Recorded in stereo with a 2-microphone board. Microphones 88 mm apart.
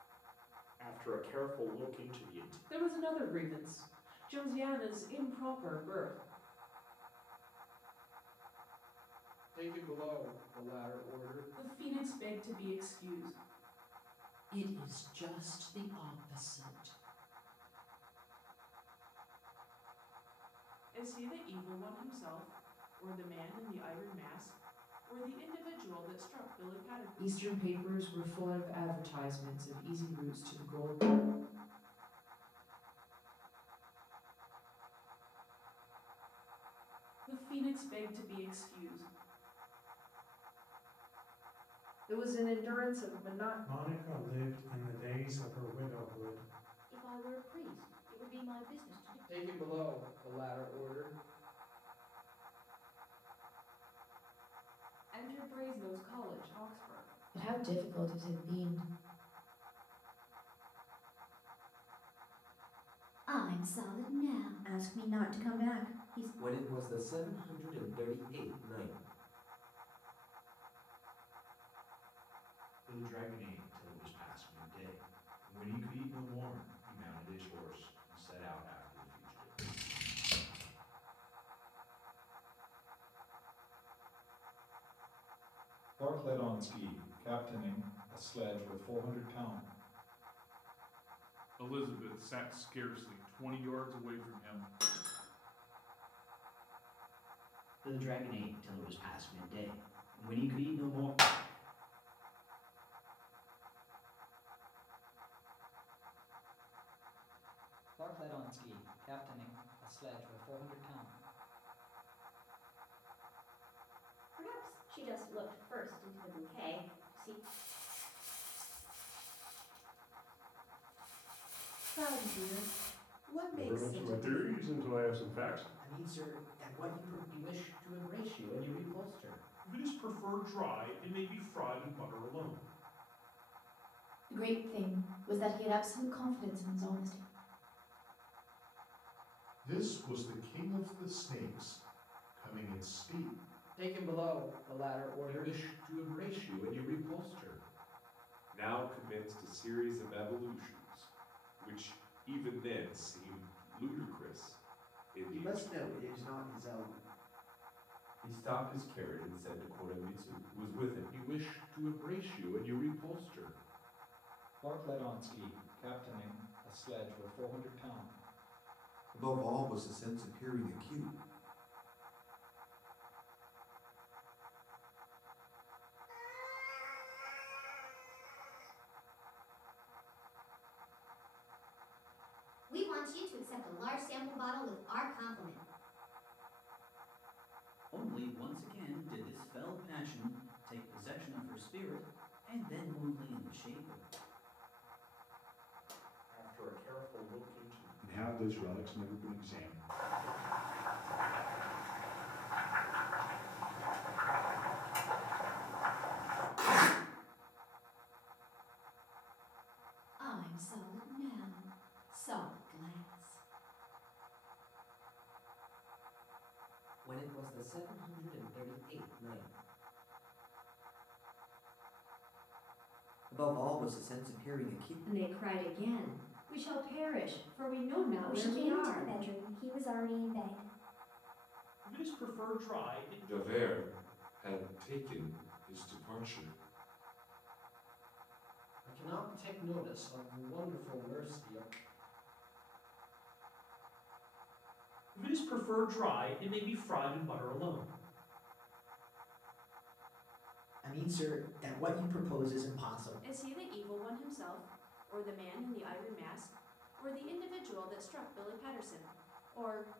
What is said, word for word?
After a careful look into the interior, there was another grievance. Josiana's improper birth. Take it below, the latter ordered. The Phoenix begged to be excused. It is just the opposite. Is he the evil one himself, or the man in the iron mask, or the individual that struck Billy Patterson? Eastern papers were full of advertisements of easy routes to the gold. The Phoenix begged to be excused. There was an endurance of monotony. Monica lived in the days of her widowhood. If I were a priest, it would be my business to do. Take it below, the latter ordered. Enter Brasenose College, Oxford. But how difficult it had been. I'm solid now. Ask me not to come back. He's when it was the seven hundred thirty-eighth night. The dragon ate till it was past midday. When he could eat no more, he mounted his horse and set out after the fugitive. Clark led on ski, captaining a sledge with four hundred pounds. Elizabeth sat scarcely twenty yards away from him. The dragon ate till it was past midday. When he could eat no more. Clark led on ski, captaining a sledge with four hundred pounds. Perhaps she just looked first into the bouquet to see. Proud dear. What makes such a theories until I have some facts? I mean, sir, that what you, you wish to embrace you and you repulsed her. If it is preferred dry, it may be fried in butter alone. The great thing was that he had absolute confidence in his honesty. This was the king of the snakes, coming in speed. Take him below, the latter ordered. I wish to embrace you, and you repulsed her. Now commenced a series of evolutions, which even then seemed ludicrous. Indeed. You must know it is not his own. He stopped his carriage and said to Koremitsu, who was with him, "You wish to embrace you, and you repulsed her." Clark led on ski, captaining a sledge with four hundred pounds. Above all was the sense of hearing acute. We want you to accept a large sample bottle with our compliment. Only once again did this fell passion take possession of her spirit, and then only in the shape of... After a careful look into... And have those relics never been examined? I'm solid now. Solid glass. When it was the seven hundred thirty-eighth night. Above all was the sense of hearing acute. And they cried again, "We shall perish, for we know not where we are." When she came into the bedroom, he was already in bed. If it is preferred dry, it... Javert had taken his departure. I cannot take notice of the wonderful mercy of... If it is preferred dry, it may be fried in butter alone. I mean, sir, that what you propose is impossible. Is he the evil one himself, or the man in the iron mask, or the individual that struck Billy Patterson, or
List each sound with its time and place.
0.8 s a man speaking: 10° left (ahead or behind), 0.8 m
2.7 s a woman speaking: 20° right (ahead or behind), 0.8 m
9.6 s a woman speaking: 40° left (ahead or behind), 1.2 m
11.6 s a woman speaking: 55° right (ahead or behind), 1.8 m
14.5 s a woman speaking: 25° right (ahead or behind), 0.7 m
20.9 s a woman speaking: 10° left (ahead or behind), 0.8 m
27.2 s a woman speaking: 40° right (ahead or behind), 1.6 m
31.0 s a snare drum: 75° right (ahead or behind), 1.3 m
37.3 s a woman speaking: 25° left (ahead or behind), 1.0 m
42.1 s a woman speaking: 20° right (ahead or behind), 1.1 m
43.6 s a man speaking: 40° right (ahead or behind), 1.7 m
46.9 s a woman speaking: 20° left (ahead or behind), 1.6 m
49.3 s a woman speaking: 45° right (ahead or behind), 1.6 m
55.1 s a woman speaking: 30° left (ahead or behind), 1.6 m
57.3 s a woman speaking: 20° right (ahead or behind), 1.5 m
63.3 s a woman speaking: 20° left (ahead or behind), 0.8 m
64.7 s a woman speaking: 15° left (ahead or behind), 0.6 m
66.4 s a man speaking: 20° right (ahead or behind), 1.0 m
72.9 s a man speaking: centre (ahead or behind), 1.4 m
79.6 s scissors: 15° left (ahead or behind), 0.7 m
86.0 s a man speaking: 40° right (ahead or behind), 1.7 m
91.6 s a man speaking: 15° right (ahead or behind), 0.6 m
94.8 s breaking glass: 65° right (ahead or behind), 1.1 m
97.8 s a man speaking: 15° left (ahead or behind), 1.1 m
101.2 s a clap: centre (ahead or behind), 0.6 m
108.0 s a man speaking: 15° right (ahead or behind), 0.7 m
114.4 s a woman speaking: 10° right (ahead or behind), 1.1 m
117.4 s crumpling: 50° left (ahead or behind), 0.8 m
121.9 s a woman speaking: 30° left (ahead or behind), 0.7 m
123.5 s a man speaking: 35° right (ahead or behind), 1.0 m
125.8 s a man speaking: 25° left (ahead or behind), 1.3 m
127.3 s a man speaking: 50° right (ahead or behind), 1.8 m
129.6 s a man speaking: 35° left (ahead or behind), 1.3 m
134.3 s a woman speaking: 40° right (ahead or behind), 1.4 m
139.6 s a man speaking: 50° right (ahead or behind), 1.9 m
143.8 s a woman speaking: 25° right (ahead or behind), 0.7 m
145.3 s a man speaking: centre (ahead or behind), 1.5 m
148.5 s a man speaking: 10° right (ahead or behind), 0.9 m
155.3 s a woman speaking: 15° right (ahead or behind), 1.0 m
158.2 s a man speaking: 45° right (ahead or behind), 1.8 m
161.1 s a man speaking: 20° right (ahead or behind), 0.8 m
164.6 s a man speaking: 15° right (ahead or behind), 0.9 m
169.1 s a man speaking: centre (ahead or behind), 0.8 m
176.1 s a cat meowing: 55° left (ahead or behind), 0.9 m
182.7 s a woman speaking: 25° left (ahead or behind), 1.9 m
187.9 s a man speaking: 20° left (ahead or behind), 0.8 m
194.1 s a drawer: 60° right (ahead or behind), 1.1 m
196.3 s a man speaking: 40° right (ahead or behind), 1.9 m
198.0 s a man speaking: 45° left (ahead or behind), 0.9 m
199.9 s boiling: 35° right (ahead or behind), 2.0 m
206.6 s a zipper: 45° right (ahead or behind), 1.5 m
210.2 s a woman speaking: 10° left (ahead or behind), 1.3 m
217.0 s a man speaking: 25° left (ahead or behind), 1.6 m
223.3 s a man speaking: 20° left (ahead or behind), 0.6 m
225.1 s a woman speaking: 60° right (ahead or behind), 1.7 m
228.3 s a woman speaking: 25° left (ahead or behind), 0.9 m
231.8 s a man speaking: 15° left (ahead or behind), 0.9 m
233.3 s a man speaking: 20° left (ahead or behind), 1.7 m
238.8 s a man speaking: 25° left (ahead or behind), 1.9 m
241.7 s a finger snap: 15° right (ahead or behind), 0.7 m
245.2 s a man speaking: 35° left (ahead or behind), 1.3 m
250.8 s a man speaking: 30° right (ahead or behind), 1.0 m
253.2 s a woman speaking: 5° left (ahead or behind), 0.8 m